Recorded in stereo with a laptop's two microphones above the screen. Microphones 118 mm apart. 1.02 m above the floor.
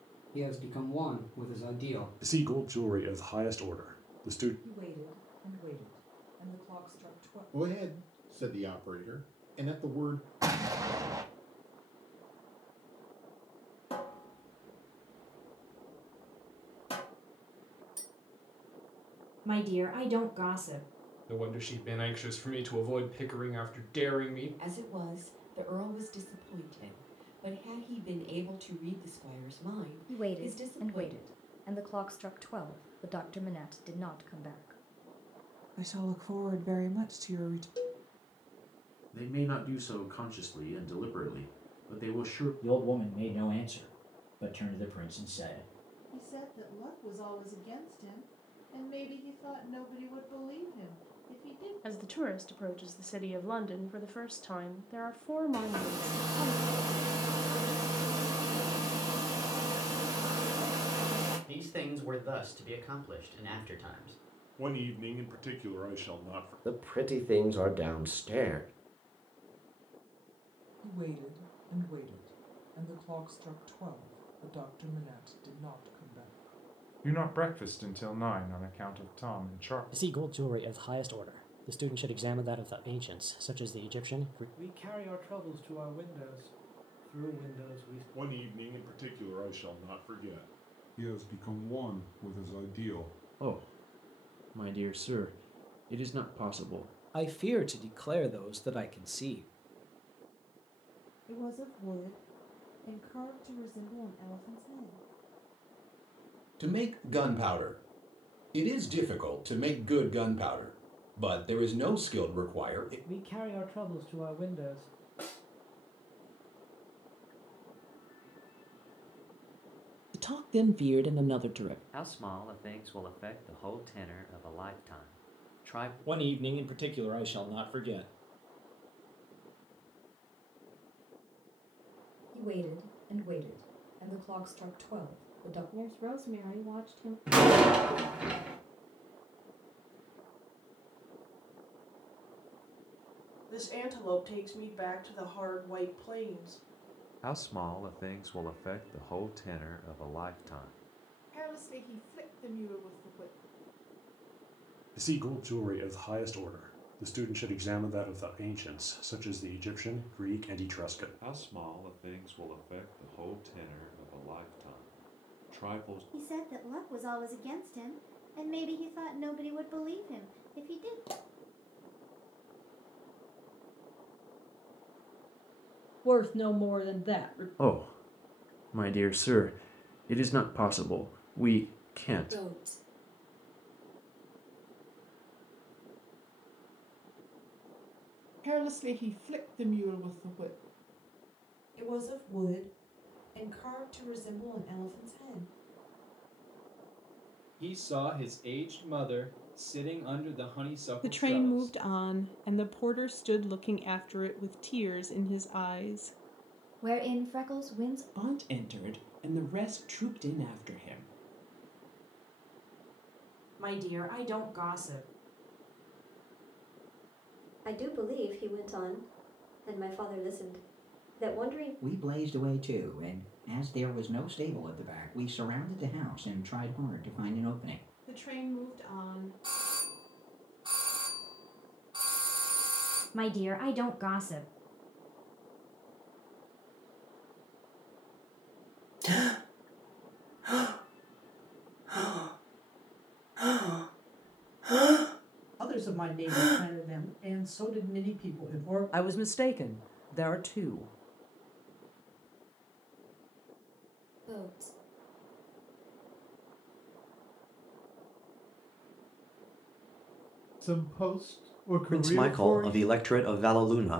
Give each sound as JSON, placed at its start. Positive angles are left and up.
{"t": 0.3, "sound": "a man speaking", "side_deg": 70, "distance_m": 1.8}
{"t": 2.2, "sound": "a man speaking", "side_deg": -30, "distance_m": 0.8}
{"t": 4.6, "sound": "a woman speaking", "side_deg": -55, "distance_m": 1.8}
{"t": 7.5, "sound": "a man speaking", "side_deg": -65, "distance_m": 1.9}
{"t": 10.4, "sound": "an explosion", "side_deg": -30, "distance_m": 1.0}
{"t": 13.9, "sound": "a cupboard door", "side_deg": 55, "distance_m": 1.6}
{"t": 18.0, "sound": "tapping", "side_deg": -5, "distance_m": 3.0}
{"t": 19.4, "sound": "a woman speaking", "side_deg": -65, "distance_m": 1.3}
{"t": 21.3, "sound": "a man speaking", "side_deg": 5, "distance_m": 3.0}
{"t": 24.6, "sound": "a woman speaking", "side_deg": -70, "distance_m": 2.5}
{"t": 30.1, "sound": "a woman speaking", "side_deg": 10, "distance_m": 0.9}
{"t": 35.8, "sound": "a woman speaking", "side_deg": -30, "distance_m": 0.6}
{"t": 37.8, "sound": "a cowbell", "side_deg": 35, "distance_m": 0.6}
{"t": 39.1, "sound": "a man speaking", "side_deg": 25, "distance_m": 1.5}
{"t": 42.6, "sound": "a man speaking", "side_deg": 60, "distance_m": 1.7}
{"t": 46.1, "sound": "a woman speaking", "side_deg": 50, "distance_m": 1.6}
{"t": 51.8, "sound": "a woman speaking", "side_deg": 10, "distance_m": 1.5}
{"t": 55.5, "sound": "a hair dryer", "side_deg": -30, "distance_m": 1.6}
{"t": 61.5, "sound": "a man speaking", "side_deg": -20, "distance_m": 3.5}
{"t": 64.6, "sound": "a man speaking", "side_deg": -25, "distance_m": 1.6}
{"t": 66.7, "sound": "a man speaking", "side_deg": -15, "distance_m": 0.9}
{"t": 70.8, "sound": "a woman speaking", "side_deg": -45, "distance_m": 1.1}
{"t": 77.0, "sound": "a man speaking", "side_deg": 15, "distance_m": 0.9}
{"t": 79.9, "sound": "a man speaking", "side_deg": -45, "distance_m": 0.6}
{"t": 84.6, "sound": "a man speaking", "side_deg": -15, "distance_m": 2.0}
{"t": 88.1, "sound": "a man speaking", "side_deg": -30, "distance_m": 1.6}
{"t": 91.0, "sound": "a man speaking", "side_deg": 25, "distance_m": 1.3}
{"t": 93.4, "sound": "a man speaking", "side_deg": -55, "distance_m": 0.7}
{"t": 97.1, "sound": "a man speaking", "side_deg": 0, "distance_m": 0.6}
{"t": 101.3, "sound": "a woman speaking", "side_deg": 35, "distance_m": 1.4}
{"t": 106.6, "sound": "a man speaking", "side_deg": -55, "distance_m": 1.1}
{"t": 113.1, "sound": "a man speaking", "side_deg": 5, "distance_m": 1.2}
{"t": 115.2, "sound": "a snare drum", "side_deg": 15, "distance_m": 1.8}
{"t": 120.1, "sound": "a woman speaking", "side_deg": -60, "distance_m": 0.7}
{"t": 121.9, "sound": "a man speaking", "side_deg": 15, "distance_m": 0.8}
{"t": 126.1, "sound": "a man speaking", "side_deg": -50, "distance_m": 1.3}
{"t": 132.3, "sound": "a woman speaking", "side_deg": -85, "distance_m": 1.8}
{"t": 135.7, "sound": "a woman speaking", "side_deg": -60, "distance_m": 1.4}
{"t": 137.3, "sound": "a door slam", "side_deg": -10, "distance_m": 2.0}
{"t": 143.5, "sound": "a woman speaking", "side_deg": 30, "distance_m": 3.0}
{"t": 147.2, "sound": "a man speaking", "side_deg": 30, "distance_m": 0.8}
{"t": 151.3, "sound": "a woman speaking", "side_deg": 20, "distance_m": 1.2}
{"t": 155.0, "sound": "a man speaking", "side_deg": -25, "distance_m": 1.6}
{"t": 161.2, "sound": "a man speaking", "side_deg": -80, "distance_m": 1.3}
{"t": 166.1, "sound": "a woman speaking", "side_deg": -15, "distance_m": 2.5}
{"t": 171.1, "sound": "a pop", "side_deg": 50, "distance_m": 1.1}
{"t": 176.1, "sound": "a woman speaking", "side_deg": 50, "distance_m": 1.0}
{"t": 177.6, "sound": "a man speaking", "side_deg": 20, "distance_m": 0.8}
{"t": 182.3, "sound": "a woman speaking", "side_deg": -40, "distance_m": 2.5}
{"t": 188.4, "sound": "a woman speaking", "side_deg": -65, "distance_m": 1.2}
{"t": 191.8, "sound": "a woman speaking", "side_deg": 60, "distance_m": 3.5}
{"t": 197.6, "sound": "a man speaking", "side_deg": -65, "distance_m": 1.9}
{"t": 201.0, "sound": "a woman speaking", "side_deg": 60, "distance_m": 0.7}
{"t": 206.8, "sound": "a woman speaking", "side_deg": -35, "distance_m": 2.0}
{"t": 208.2, "sound": "a woman speaking", "side_deg": -75, "distance_m": 1.3}
{"t": 213.6, "sound": "a woman speaking", "side_deg": -30, "distance_m": 2.5}
{"t": 217.7, "sound": "a woman speaking", "side_deg": -20, "distance_m": 3.0}
{"t": 221.8, "sound": "a man speaking", "side_deg": -50, "distance_m": 1.8}
{"t": 228.1, "sound": "a woman speaking", "side_deg": 70, "distance_m": 2.0}
{"t": 229.4, "sound": "a doorbell", "side_deg": -40, "distance_m": 2.5}
{"t": 233.1, "sound": "a woman speaking", "side_deg": 5, "distance_m": 1.1}
{"t": 239.0, "sound": "a gasp", "side_deg": -30, "distance_m": 3.0}
{"t": 245.6, "sound": "a woman speaking", "side_deg": 0, "distance_m": 3.0}
{"t": 248.9, "sound": "a woman speaking", "side_deg": 20, "distance_m": 1.0}
{"t": 254.3, "sound": "a woman speaking", "side_deg": -30, "distance_m": 1.1}
{"t": 260.6, "sound": "a man speaking", "side_deg": 15, "distance_m": 1.1}
{"t": 261.9, "sound": "a man speaking", "side_deg": 5, "distance_m": 0.9}